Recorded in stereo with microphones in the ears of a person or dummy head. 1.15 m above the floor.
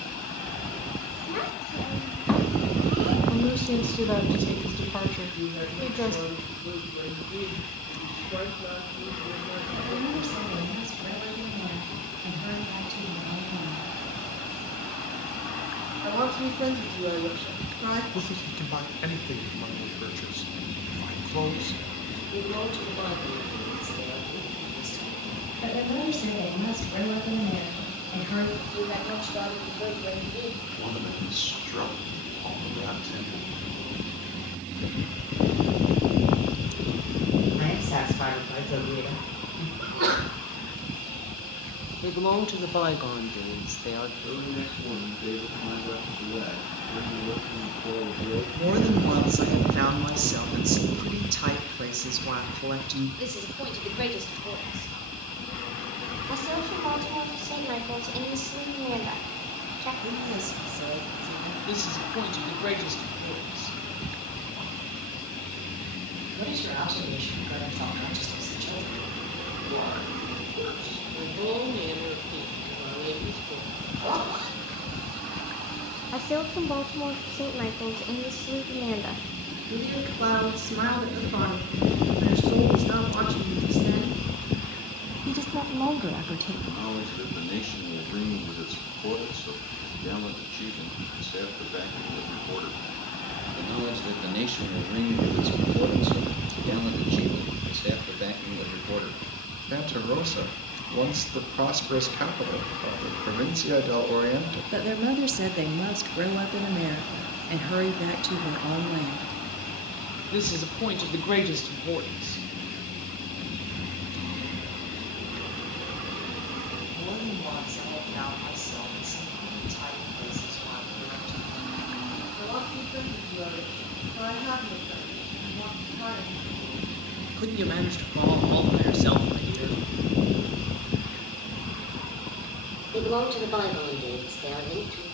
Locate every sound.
1.3 s a child speaking: 50° left (ahead or behind), 1.0 m; by 3.2 s 65° right (ahead or behind), 0.8 m
3.3 s a woman speaking: 5° left (ahead or behind), 1.0 m
5.2 s a woman speaking: 50° left (ahead or behind), 3.5 m
9.7 s a woman speaking: 30° right (ahead or behind), 1.9 m
16.0 s a woman speaking: 20° right (ahead or behind), 1.5 m
18.1 s a man speaking: 65° left (ahead or behind), 1.2 m
22.3 s a woman speaking: 65° left (ahead or behind), 4 m
25.6 s a woman speaking: 45° left (ahead or behind), 3.5 m
28.6 s a woman speaking: 35° left (ahead or behind), 4.5 m
30.8 s a man speaking: 75° left (ahead or behind), 4 m
37.6 s a man speaking: 35° left (ahead or behind), 4 m
39.8 s a sneeze: 70° right (ahead or behind), 1.2 m
42.0 s a woman speaking: 45° left (ahead or behind), 0.8 m
44.2 s a man speaking: 60° left (ahead or behind), 5 m
48.5 s a woman speaking: 45° right (ahead or behind), 0.8 m
53.2 s a woman speaking: 15° left (ahead or behind), 2.5 m
56.3 s a woman speaking: 10° right (ahead or behind), 2 m
60.0 s a woman speaking: 80° right, 0.9 m
61.6 s a woman speaking: 75° left (ahead or behind), 1.7 m
66.4 s a man speaking: 30° right (ahead or behind), 1.8 m
69.5 s a man speaking: 60° right (ahead or behind), 1.2 m
71.1 s a woman speaking: 30° right (ahead or behind), 1.4 m
73.7 s a zipper: 35° right (ahead or behind), 0.9 m
76.1 s a woman speaking: 15° left (ahead or behind), 0.6 m
79.7 s a woman speaking: 50° right (ahead or behind), 1.1 m
85.3 s a woman speaking: 5° right (ahead or behind), 0.5 m
86.6 s a man speaking: 65° left (ahead or behind), 1.5 m
93.6 s a man speaking: 35° right (ahead or behind), 1.1 m
99.7 s a man speaking: 45° right (ahead or behind), 0.7 m
104.7 s a woman speaking: 45° right (ahead or behind), 0.5 m
110.3 s a woman speaking: 30° left (ahead or behind), 0.7 m
116.9 s a woman speaking: 55° left (ahead or behind), 3.5 m
122.4 s a woman speaking: 55° left (ahead or behind), 4 m
127.4 s a man speaking: 50° right (ahead or behind), 0.9 m
132.9 s a woman speaking: 25° left (ahead or behind), 3.5 m